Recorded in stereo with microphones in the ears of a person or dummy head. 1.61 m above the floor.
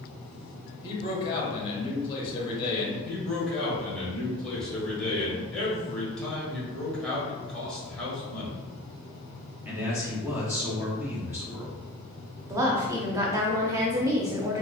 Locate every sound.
0.8 s a man speaking: 30° left (ahead or behind), 1.0 m
3.0 s a man speaking: 5° left (ahead or behind), 1.2 m
9.7 s a man speaking: 10° right (ahead or behind), 0.6 m
12.5 s a woman speaking: 15° right (ahead or behind), 0.5 m